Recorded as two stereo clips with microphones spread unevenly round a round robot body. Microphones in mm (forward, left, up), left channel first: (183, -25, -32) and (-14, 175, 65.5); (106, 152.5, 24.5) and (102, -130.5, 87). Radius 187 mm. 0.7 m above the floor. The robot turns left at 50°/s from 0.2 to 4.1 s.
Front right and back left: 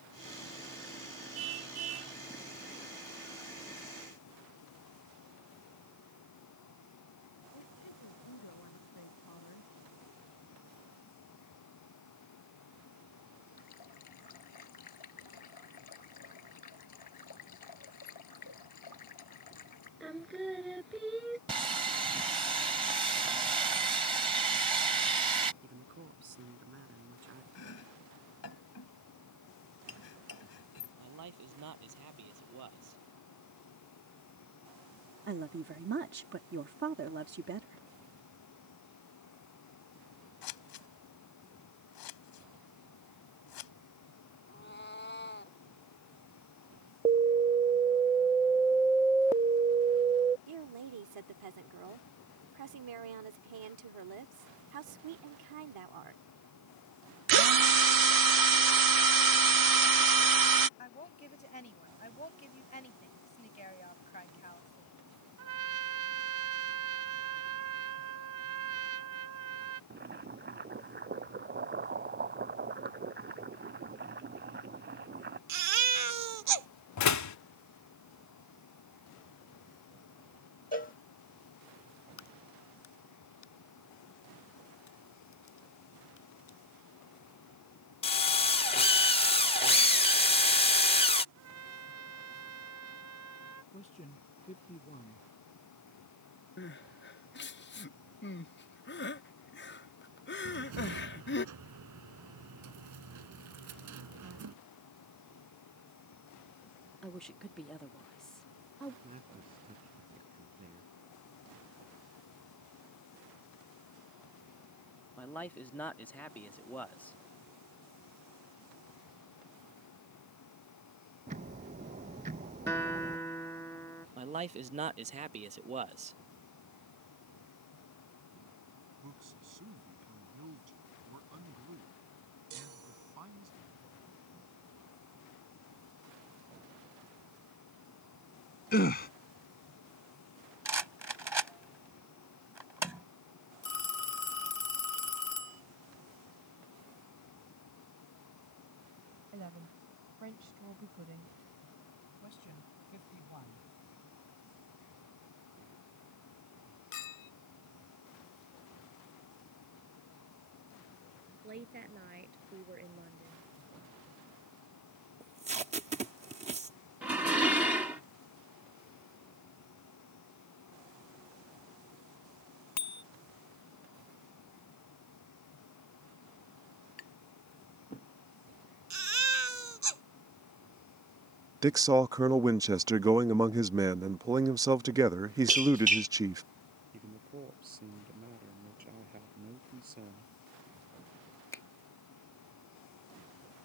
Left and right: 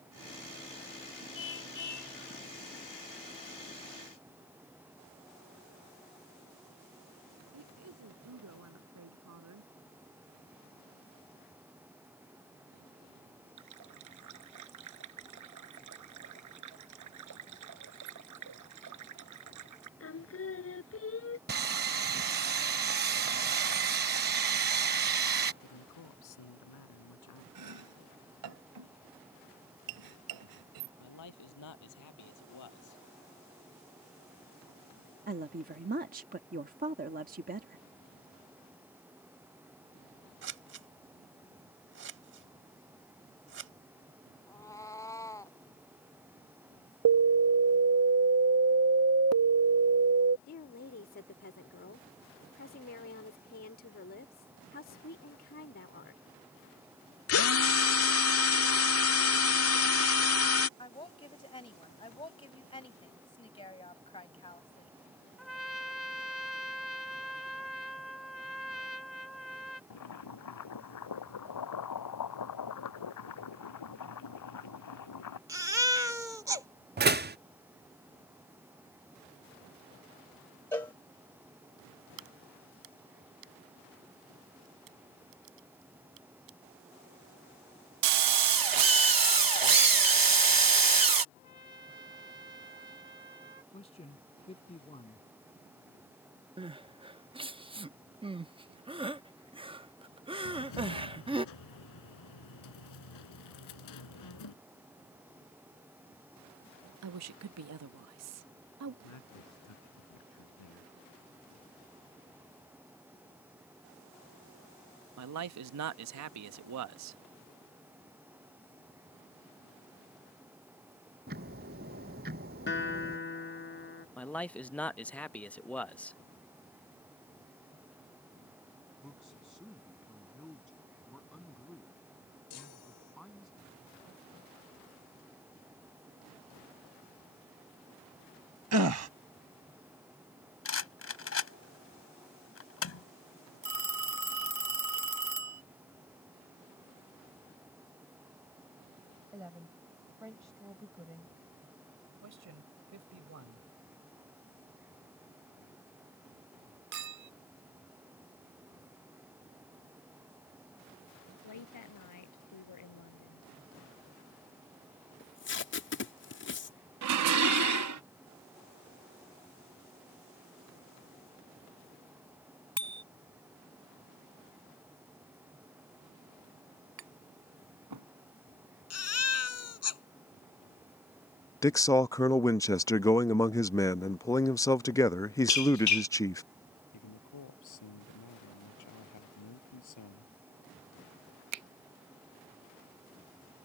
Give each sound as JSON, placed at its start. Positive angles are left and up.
{"t": 1.4, "sound": "a car horn", "azimuth_deg": 100}
{"t": 7.5, "sound": "a woman speaking", "azimuth_deg": -65}
{"t": 13.6, "sound": "a running tap", "azimuth_deg": -75}
{"t": 20.0, "sound": "singing", "azimuth_deg": 45}
{"t": 21.5, "sound": "sawing", "azimuth_deg": -155}
{"t": 25.6, "sound": "a man speaking", "azimuth_deg": 95}
{"t": 27.6, "sound": "chopping", "azimuth_deg": -90}
{"t": 31.0, "sound": "a man speaking", "azimuth_deg": 120}
{"t": 35.3, "sound": "a woman speaking", "azimuth_deg": -155}
{"t": 40.4, "sound": "scissors", "azimuth_deg": -50}
{"t": 44.5, "sound": "a cat meowing", "azimuth_deg": 10}
{"t": 47.0, "sound": "an alarm", "azimuth_deg": -130}
{"t": 50.5, "sound": "a woman speaking", "azimuth_deg": 145}
{"t": 57.3, "sound": "a drill", "azimuth_deg": 140}
{"t": 60.8, "sound": "a woman speaking", "azimuth_deg": 15}
{"t": 65.4, "sound": "a trumpet", "azimuth_deg": 180}
{"t": 69.9, "sound": "boiling", "azimuth_deg": 80}
{"t": 75.5, "sound": "a baby crying", "azimuth_deg": -175}
{"t": 77.0, "sound": "a door slam", "azimuth_deg": -30}
{"t": 80.7, "sound": "a cowbell", "azimuth_deg": 10}
{"t": 82.2, "sound": "a crack", "azimuth_deg": -95}
{"t": 88.0, "sound": "a drill", "azimuth_deg": -115}
{"t": 91.3, "sound": "a trumpet", "azimuth_deg": -175}
{"t": 93.7, "sound": "a man speaking", "azimuth_deg": 20}
{"t": 96.6, "sound": "crying", "azimuth_deg": -10}
{"t": 100.5, "sound": "a cupboard door", "azimuth_deg": 120}
{"t": 107.0, "sound": "a woman speaking", "azimuth_deg": -115}
{"t": 109.0, "sound": "a man speaking", "azimuth_deg": 70}
{"t": 115.2, "sound": "a man speaking", "azimuth_deg": -110}
{"t": 121.3, "sound": "ticking", "azimuth_deg": -155}
{"t": 122.7, "sound": "a guitar", "azimuth_deg": 35}
{"t": 124.2, "sound": "a man speaking", "azimuth_deg": 55}
{"t": 129.0, "sound": "a man speaking", "azimuth_deg": 180}
{"t": 132.5, "sound": "a chime", "azimuth_deg": 115}
{"t": 138.7, "sound": "a gasp", "azimuth_deg": -120}
{"t": 140.7, "sound": "a rattle", "azimuth_deg": 50}
{"t": 143.6, "sound": "a phone ringing", "azimuth_deg": -10}
{"t": 149.3, "sound": "a woman speaking", "azimuth_deg": -175}
{"t": 152.2, "sound": "a man speaking", "azimuth_deg": -60}
{"t": 156.9, "sound": "a clink", "azimuth_deg": -70}
{"t": 161.4, "sound": "a woman speaking", "azimuth_deg": 80}
{"t": 165.2, "sound": "tape being pulled", "azimuth_deg": 60}
{"t": 167.0, "sound": "dishes clattering", "azimuth_deg": -130}
{"t": 172.8, "sound": "a bicycle bell", "azimuth_deg": -20}
{"t": 177.0, "sound": "tapping", "azimuth_deg": -120}
{"t": 178.9, "sound": "a baby crying", "azimuth_deg": 55}
{"t": 181.6, "sound": "a man speaking", "azimuth_deg": 35}
{"t": 185.5, "sound": "a squeak", "azimuth_deg": 70}
{"t": 186.9, "sound": "a man speaking", "azimuth_deg": 75}
{"t": 191.5, "sound": "a finger snap", "azimuth_deg": -100}